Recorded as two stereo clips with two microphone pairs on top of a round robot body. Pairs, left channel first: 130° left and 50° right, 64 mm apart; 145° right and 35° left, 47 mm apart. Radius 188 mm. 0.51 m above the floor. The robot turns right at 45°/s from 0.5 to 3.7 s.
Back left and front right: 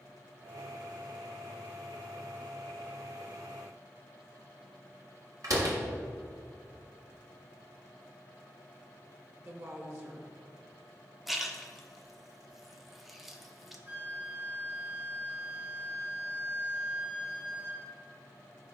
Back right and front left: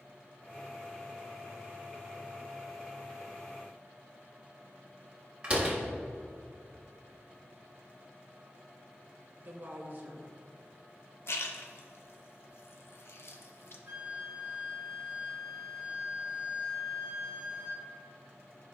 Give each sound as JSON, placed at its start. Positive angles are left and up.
{"t": 5.4, "sound": "a door slam", "azimuth_deg": -25, "distance_m": 1.6}
{"t": 9.4, "sound": "a woman speaking", "azimuth_deg": -5, "distance_m": 2.0}
{"t": 11.3, "sound": "a splash", "azimuth_deg": -140, "distance_m": 1.1}
{"t": 13.9, "sound": "a flute", "azimuth_deg": 0, "distance_m": 2.5}